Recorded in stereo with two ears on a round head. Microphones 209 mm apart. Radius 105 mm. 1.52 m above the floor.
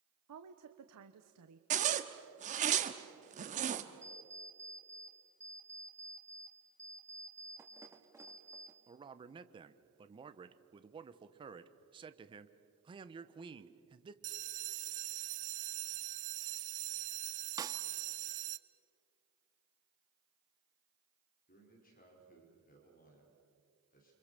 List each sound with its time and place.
0.3 s a woman speaking: 75° right (ahead or behind), 1.0 m
1.7 s a zipper: 35° right (ahead or behind), 1.3 m
4.0 s an alarm clock: 10° right (ahead or behind), 1.9 m
8.9 s a man speaking: 20° right (ahead or behind), 1.1 m
14.2 s a bell: 35° right (ahead or behind), 0.7 m
17.6 s a snare drum: 15° right (ahead or behind), 1.0 m
21.5 s a man speaking: 40° left (ahead or behind), 5 m